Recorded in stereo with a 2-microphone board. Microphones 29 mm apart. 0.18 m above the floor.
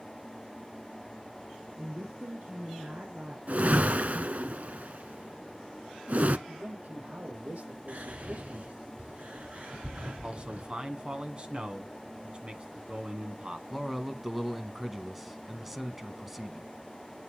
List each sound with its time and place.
1.8 s a woman speaking: 60° right (ahead or behind), 2.5 m
3.5 s a whoosh: 55° right (ahead or behind), 0.8 m
6.5 s a man speaking: 80° right, 6.5 m
7.9 s whispering: 45° right (ahead or behind), 1.8 m
10.2 s a man speaking: 35° right (ahead or behind), 1.6 m
13.7 s a man speaking: 5° right (ahead or behind), 1.3 m